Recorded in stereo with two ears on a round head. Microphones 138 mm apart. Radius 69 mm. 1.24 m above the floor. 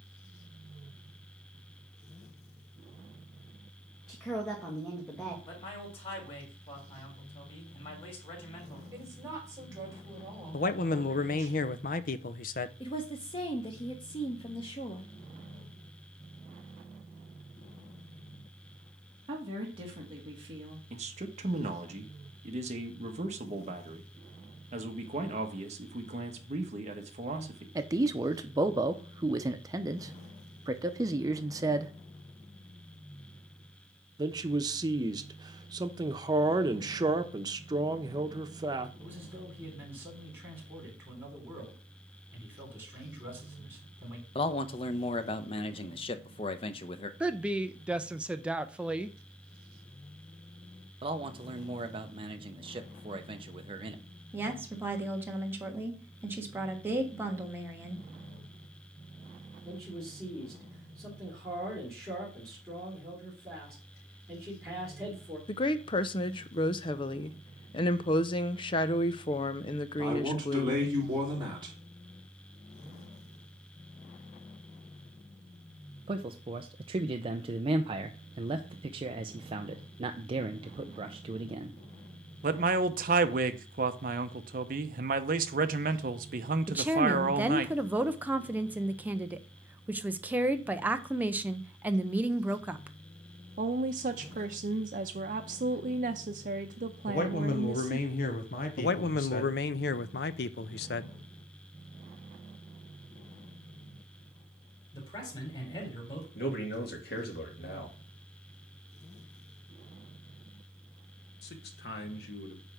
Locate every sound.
4.1 s a woman speaking: 5° left (ahead or behind), 1.9 m
5.5 s a man speaking: 35° left (ahead or behind), 4 m
8.9 s a woman speaking: 20° right (ahead or behind), 4.5 m
10.5 s a man speaking: 55° left (ahead or behind), 0.7 m
12.8 s a woman speaking: 35° left (ahead or behind), 1.0 m
19.3 s a woman speaking: 35° right (ahead or behind), 2.0 m
20.9 s a man speaking: 45° right (ahead or behind), 1.3 m
27.8 s a man speaking: 20° right (ahead or behind), 0.7 m
34.2 s a man speaking: 25° right (ahead or behind), 0.8 m
39.0 s a man speaking: 15° right (ahead or behind), 4 m
44.4 s a man speaking: 35° left (ahead or behind), 0.7 m
47.2 s a woman speaking: 10° right (ahead or behind), 0.5 m
51.0 s a man speaking: 35° right (ahead or behind), 1.0 m
54.3 s a woman speaking: 15° right (ahead or behind), 1.5 m
59.6 s a man speaking: 20° right (ahead or behind), 3.5 m
65.5 s a woman speaking: 35° left (ahead or behind), 0.7 m
70.0 s a man speaking: 30° right (ahead or behind), 4 m
76.1 s a man speaking: 35° right (ahead or behind), 0.5 m
82.4 s a man speaking: 60° right (ahead or behind), 0.8 m
86.7 s a woman speaking: 10° right (ahead or behind), 0.6 m
93.6 s a woman speaking: 55° right (ahead or behind), 0.6 m
97.1 s a man speaking: 60° left (ahead or behind), 1.1 m
98.8 s a man speaking: 75° left (ahead or behind), 0.6 m
104.9 s a man speaking: 30° left (ahead or behind), 4 m
106.3 s a man speaking: 70° left (ahead or behind), 2.5 m
111.4 s a man speaking: 70° left (ahead or behind), 1.6 m